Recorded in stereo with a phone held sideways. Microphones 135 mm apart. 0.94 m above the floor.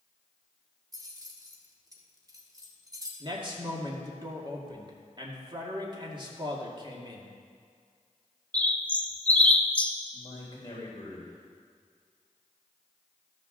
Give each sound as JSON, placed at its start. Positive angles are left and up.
{"t": 0.9, "sound": "keys jangling", "side_deg": -25, "distance_m": 1.5}
{"t": 3.2, "sound": "a man speaking", "side_deg": -35, "distance_m": 2.0}
{"t": 8.5, "sound": "a bird", "side_deg": 10, "distance_m": 0.9}
{"t": 10.1, "sound": "a man speaking", "side_deg": 30, "distance_m": 3.5}